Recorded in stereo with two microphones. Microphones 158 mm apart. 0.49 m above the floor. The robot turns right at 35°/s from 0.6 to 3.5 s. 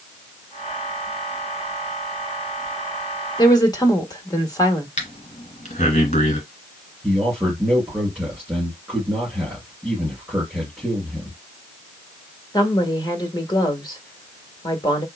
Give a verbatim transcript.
There was a tumult, then silence. Heavy breathing. He offered no protest and could not have, even if Kirk had killed him. Somebody handed me gloves. My bonnet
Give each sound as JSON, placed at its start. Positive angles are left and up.
{"t": 3.4, "sound": "a woman speaking", "side_deg": 25, "distance_m": 1.2}
{"t": 5.0, "sound": "breathing", "side_deg": 50, "distance_m": 1.6}
{"t": 7.0, "sound": "a man speaking", "side_deg": -5, "distance_m": 2.5}
{"t": 12.5, "sound": "a woman speaking", "side_deg": 25, "distance_m": 1.5}